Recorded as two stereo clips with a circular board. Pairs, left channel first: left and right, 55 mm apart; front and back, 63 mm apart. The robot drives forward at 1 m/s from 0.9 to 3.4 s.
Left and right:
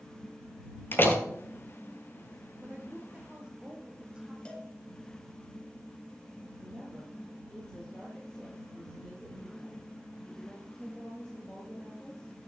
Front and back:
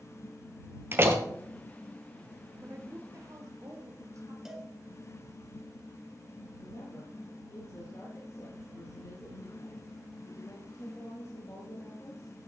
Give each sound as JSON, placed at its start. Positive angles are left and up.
{"t": 0.9, "sound": "a door slam", "azimuth_deg": 130, "distance_m": 1.9}
{"t": 2.6, "sound": "a woman speaking", "azimuth_deg": -140, "distance_m": 1.5}
{"t": 4.5, "sound": "a cowbell", "azimuth_deg": 105, "distance_m": 1.8}
{"t": 6.6, "sound": "a woman speaking", "azimuth_deg": 15, "distance_m": 3.0}